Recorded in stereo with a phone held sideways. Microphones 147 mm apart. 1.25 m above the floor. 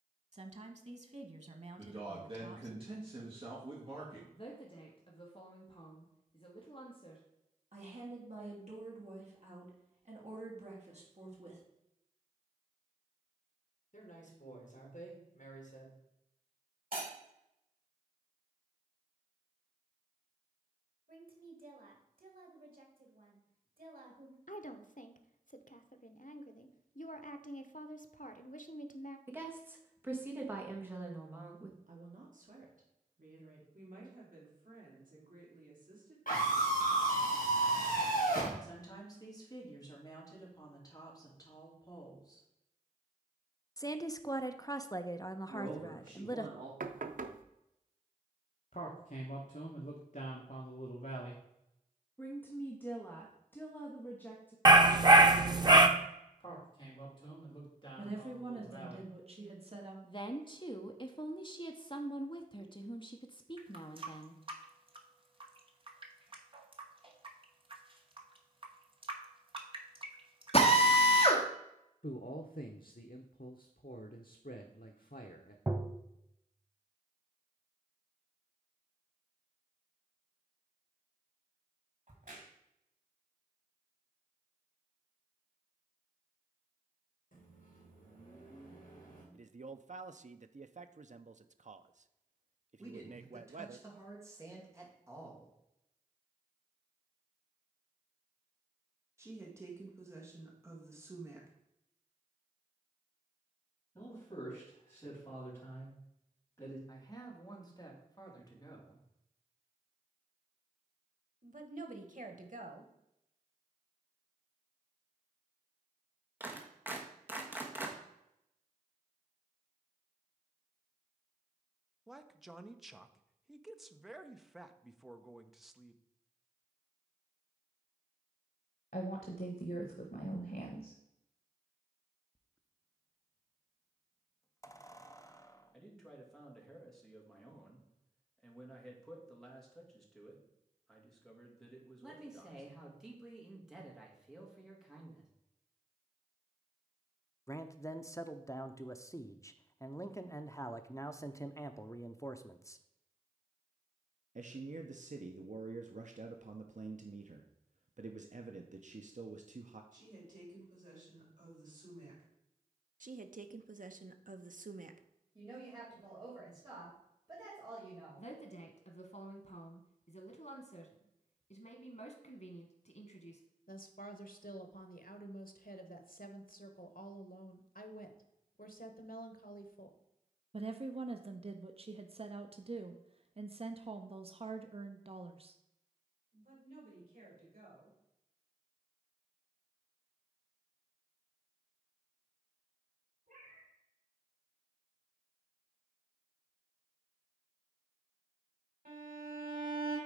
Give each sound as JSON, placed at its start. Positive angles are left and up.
{"t": 0.3, "sound": "a woman speaking", "side_deg": -50, "distance_m": 1.1}
{"t": 1.8, "sound": "a man speaking", "side_deg": -35, "distance_m": 1.9}
{"t": 4.3, "sound": "a woman speaking", "side_deg": 35, "distance_m": 1.3}
{"t": 7.7, "sound": "a woman speaking", "side_deg": -50, "distance_m": 3.0}
{"t": 13.9, "sound": "a man speaking", "side_deg": 60, "distance_m": 2.5}
{"t": 16.9, "sound": "breaking glass", "side_deg": -80, "distance_m": 4.0}
{"t": 21.1, "sound": "a woman speaking", "side_deg": -80, "distance_m": 2.0}
{"t": 24.5, "sound": "a woman speaking", "side_deg": 65, "distance_m": 0.8}
{"t": 29.3, "sound": "a woman speaking", "side_deg": -15, "distance_m": 1.7}
{"t": 31.9, "sound": "a woman speaking", "side_deg": -65, "distance_m": 1.6}
{"t": 33.7, "sound": "a woman speaking", "side_deg": -70, "distance_m": 3.0}
{"t": 36.3, "sound": "a scream", "side_deg": 75, "distance_m": 2.5}
{"t": 38.6, "sound": "a woman speaking", "side_deg": 25, "distance_m": 2.5}
{"t": 43.8, "sound": "a woman speaking", "side_deg": 25, "distance_m": 0.6}
{"t": 45.5, "sound": "a man speaking", "side_deg": -70, "distance_m": 2.5}
{"t": 46.8, "sound": "knocking", "side_deg": -70, "distance_m": 0.6}
{"t": 48.7, "sound": "a man speaking", "side_deg": 60, "distance_m": 1.1}
{"t": 52.2, "sound": "a woman speaking", "side_deg": 10, "distance_m": 1.2}
{"t": 54.6, "sound": "a dog barking", "side_deg": -30, "distance_m": 0.7}
{"t": 56.4, "sound": "a man speaking", "side_deg": 30, "distance_m": 3.5}
{"t": 58.0, "sound": "a woman speaking", "side_deg": -45, "distance_m": 2.0}
{"t": 60.0, "sound": "a woman speaking", "side_deg": 35, "distance_m": 0.6}
{"t": 63.6, "sound": "a running tap", "side_deg": -40, "distance_m": 1.0}
{"t": 70.5, "sound": "a drill", "side_deg": 45, "distance_m": 1.2}
{"t": 72.0, "sound": "a man speaking", "side_deg": 80, "distance_m": 0.6}
{"t": 75.7, "sound": "tapping", "side_deg": -15, "distance_m": 0.6}
{"t": 82.1, "sound": "a crack", "side_deg": -65, "distance_m": 2.0}
{"t": 87.3, "sound": "a microwave", "side_deg": 70, "distance_m": 3.0}
{"t": 89.3, "sound": "a man speaking", "side_deg": -55, "distance_m": 0.5}
{"t": 92.8, "sound": "a man speaking", "side_deg": -20, "distance_m": 2.5}
{"t": 99.2, "sound": "a woman speaking", "side_deg": -20, "distance_m": 1.5}
{"t": 104.0, "sound": "a man speaking", "side_deg": 15, "distance_m": 3.5}
{"t": 106.9, "sound": "a man speaking", "side_deg": 25, "distance_m": 2.0}
{"t": 111.4, "sound": "a woman speaking", "side_deg": -65, "distance_m": 1.2}
{"t": 116.4, "sound": "a clap", "side_deg": -15, "distance_m": 1.2}
{"t": 122.1, "sound": "a man speaking", "side_deg": 0, "distance_m": 0.6}
{"t": 128.9, "sound": "a woman speaking", "side_deg": 80, "distance_m": 1.0}
{"t": 132.3, "sound": "a squeak", "side_deg": 20, "distance_m": 0.6}
{"t": 135.7, "sound": "a man speaking", "side_deg": 5, "distance_m": 2.0}
{"t": 142.0, "sound": "a man speaking", "side_deg": -5, "distance_m": 2.0}
{"t": 147.5, "sound": "a man speaking", "side_deg": 20, "distance_m": 0.5}
{"t": 154.3, "sound": "a man speaking", "side_deg": -60, "distance_m": 0.7}
{"t": 159.9, "sound": "a woman speaking", "side_deg": -65, "distance_m": 5.0}
{"t": 163.0, "sound": "a woman speaking", "side_deg": -65, "distance_m": 0.7}
{"t": 165.3, "sound": "a woman speaking", "side_deg": -30, "distance_m": 3.0}
{"t": 168.2, "sound": "a woman speaking", "side_deg": 60, "distance_m": 1.0}
{"t": 173.7, "sound": "a woman speaking", "side_deg": 80, "distance_m": 1.0}
{"t": 180.5, "sound": "a woman speaking", "side_deg": -45, "distance_m": 0.6}
{"t": 186.3, "sound": "a woman speaking", "side_deg": -90, "distance_m": 4.0}
{"t": 193.3, "sound": "a cat meowing", "side_deg": -75, "distance_m": 5.0}
{"t": 198.8, "sound": "a violin", "side_deg": -75, "distance_m": 3.0}